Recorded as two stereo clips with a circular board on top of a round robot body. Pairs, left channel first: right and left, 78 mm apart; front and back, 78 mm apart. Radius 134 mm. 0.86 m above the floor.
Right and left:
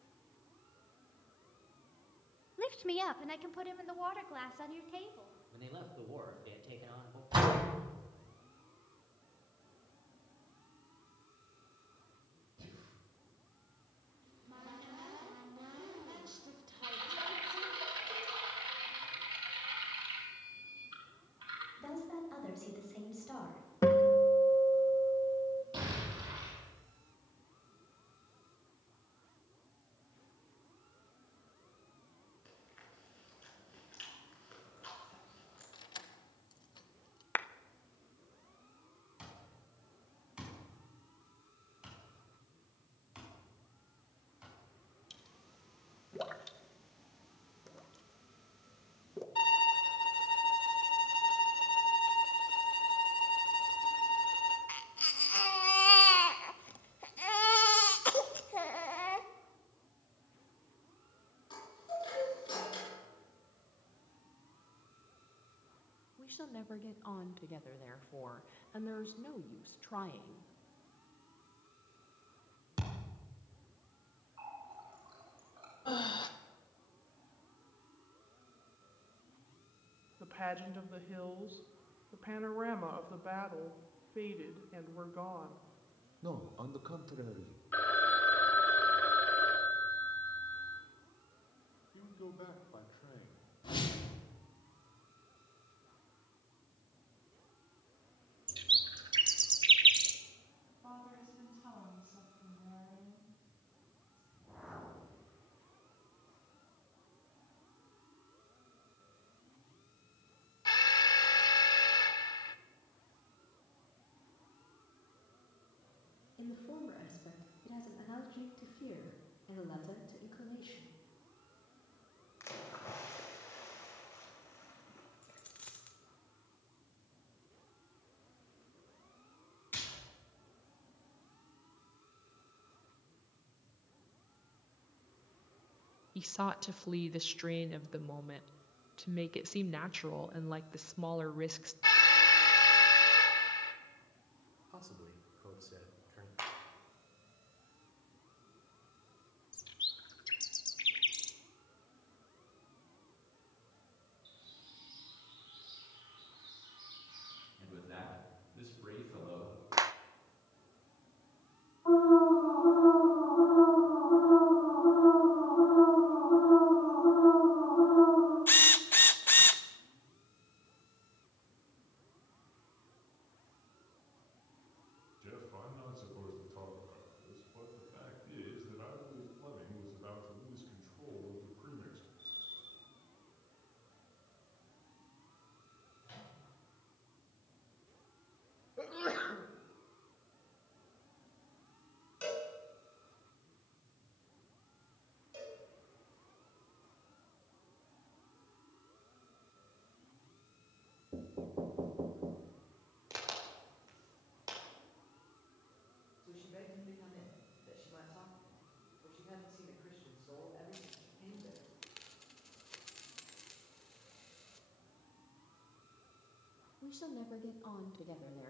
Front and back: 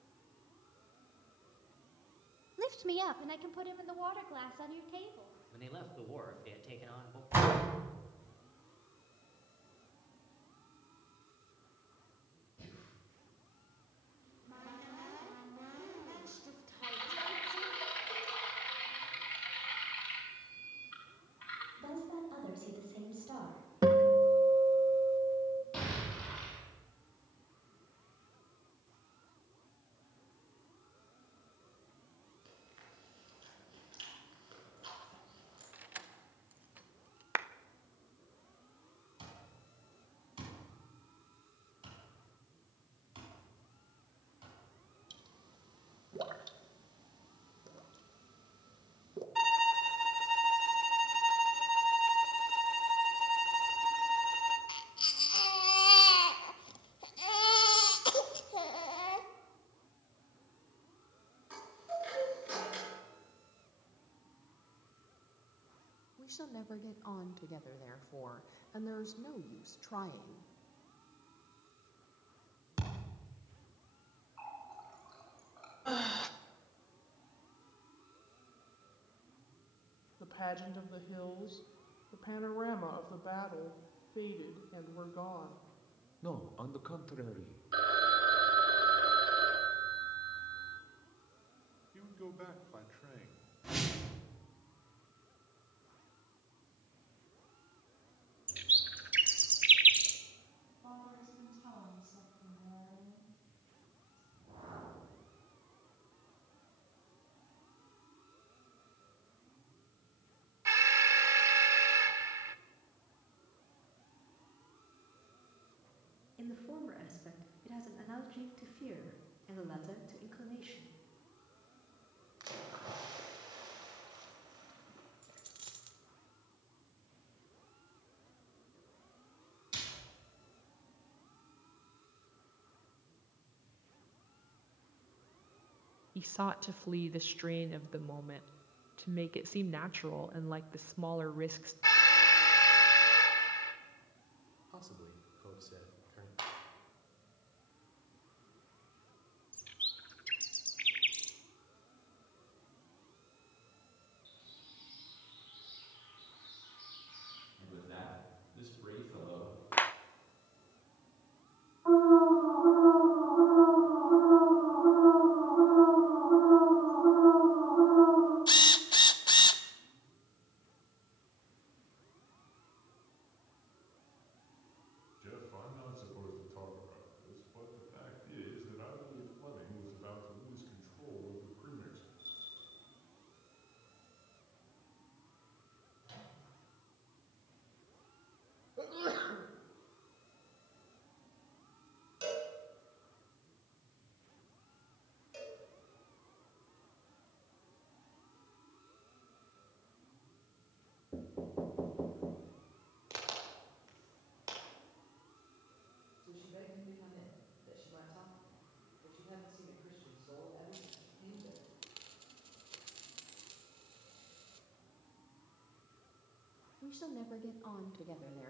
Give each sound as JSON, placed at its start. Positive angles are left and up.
{"t": 2.6, "sound": "a woman speaking", "azimuth_deg": -150, "distance_m": 0.7}
{"t": 5.5, "sound": "a man speaking", "azimuth_deg": 85, "distance_m": 3.0}
{"t": 7.3, "sound": "a door slam", "azimuth_deg": 120, "distance_m": 6.0}
{"t": 12.6, "sound": "breathing", "azimuth_deg": 70, "distance_m": 4.5}
{"t": 14.2, "sound": "a cupboard door", "azimuth_deg": 120, "distance_m": 2.5}
{"t": 16.8, "sound": "typing on a keyboard", "azimuth_deg": 70, "distance_m": 4.0}
{"t": 21.8, "sound": "a woman speaking", "azimuth_deg": -175, "distance_m": 6.0}
{"t": 23.8, "sound": "a guitar", "azimuth_deg": -140, "distance_m": 0.7}
{"t": 25.7, "sound": "an explosion", "azimuth_deg": 80, "distance_m": 10.0}
{"t": 32.5, "sound": "chewing", "azimuth_deg": -160, "distance_m": 5.5}
{"t": 35.7, "sound": "keys jangling", "azimuth_deg": -110, "distance_m": 0.9}
{"t": 37.4, "sound": "a clap", "azimuth_deg": -140, "distance_m": 0.8}
{"t": 39.2, "sound": "an alarm clock", "azimuth_deg": 170, "distance_m": 5.5}
{"t": 45.1, "sound": "a pop", "azimuth_deg": -175, "distance_m": 1.5}
{"t": 49.4, "sound": "a violin", "azimuth_deg": -95, "distance_m": 2.0}
{"t": 54.7, "sound": "a baby crying", "azimuth_deg": -20, "distance_m": 0.7}
{"t": 61.5, "sound": "a chime", "azimuth_deg": -110, "distance_m": 8.5}
{"t": 66.2, "sound": "a woman speaking", "azimuth_deg": -30, "distance_m": 1.2}
{"t": 72.8, "sound": "a thud", "azimuth_deg": 130, "distance_m": 3.5}
{"t": 74.4, "sound": "a running tap", "azimuth_deg": 80, "distance_m": 5.5}
{"t": 75.8, "sound": "breathing", "azimuth_deg": -85, "distance_m": 1.4}
{"t": 80.2, "sound": "a woman speaking", "azimuth_deg": 25, "distance_m": 1.6}
{"t": 86.2, "sound": "a man speaking", "azimuth_deg": 75, "distance_m": 1.7}
{"t": 87.7, "sound": "a phone ringing", "azimuth_deg": -155, "distance_m": 2.5}
{"t": 91.9, "sound": "a man speaking", "azimuth_deg": -95, "distance_m": 2.0}
{"t": 93.6, "sound": "a whoosh", "azimuth_deg": -95, "distance_m": 2.0}
{"t": 98.5, "sound": "a bird", "azimuth_deg": 110, "distance_m": 1.2}
{"t": 100.8, "sound": "a woman speaking", "azimuth_deg": 165, "distance_m": 9.5}
{"t": 104.3, "sound": "a whoosh", "azimuth_deg": 175, "distance_m": 4.5}
{"t": 110.7, "sound": "an alarm", "azimuth_deg": -125, "distance_m": 0.6}
{"t": 116.4, "sound": "a woman speaking", "azimuth_deg": -100, "distance_m": 3.0}
{"t": 122.4, "sound": "a splash", "azimuth_deg": -145, "distance_m": 3.5}
{"t": 125.2, "sound": "a dropped coin", "azimuth_deg": -160, "distance_m": 0.8}
{"t": 129.7, "sound": "a splash", "azimuth_deg": -155, "distance_m": 6.0}
{"t": 136.2, "sound": "a woman speaking", "azimuth_deg": 170, "distance_m": 1.0}
{"t": 141.8, "sound": "an alarm", "azimuth_deg": -50, "distance_m": 1.4}
{"t": 144.7, "sound": "a man speaking", "azimuth_deg": 145, "distance_m": 3.0}
{"t": 146.4, "sound": "a clap", "azimuth_deg": 150, "distance_m": 4.5}
{"t": 149.5, "sound": "a bird", "azimuth_deg": -70, "distance_m": 1.0}
{"t": 154.2, "sound": "a bird", "azimuth_deg": 70, "distance_m": 5.5}
{"t": 157.6, "sound": "a man speaking", "azimuth_deg": 145, "distance_m": 9.0}
{"t": 159.7, "sound": "a clap", "azimuth_deg": 60, "distance_m": 0.6}
{"t": 161.8, "sound": "an alarm", "azimuth_deg": -120, "distance_m": 9.5}
{"t": 168.5, "sound": "a drill", "azimuth_deg": -25, "distance_m": 0.7}
{"t": 175.2, "sound": "a man speaking", "azimuth_deg": 125, "distance_m": 6.0}
{"t": 182.2, "sound": "a bell", "azimuth_deg": 130, "distance_m": 9.5}
{"t": 186.0, "sound": "a microwave", "azimuth_deg": -155, "distance_m": 8.5}
{"t": 188.8, "sound": "a sneeze", "azimuth_deg": -165, "distance_m": 1.8}
{"t": 192.2, "sound": "a cowbell", "azimuth_deg": -160, "distance_m": 6.5}
{"t": 195.3, "sound": "a cowbell", "azimuth_deg": 90, "distance_m": 7.5}
{"t": 201.1, "sound": "knocking", "azimuth_deg": 75, "distance_m": 1.0}
{"t": 203.1, "sound": "a crack", "azimuth_deg": 135, "distance_m": 4.5}
{"t": 206.2, "sound": "a man speaking", "azimuth_deg": -165, "distance_m": 4.5}
{"t": 210.7, "sound": "a dropped coin", "azimuth_deg": -175, "distance_m": 1.1}
{"t": 216.8, "sound": "a woman speaking", "azimuth_deg": -70, "distance_m": 1.3}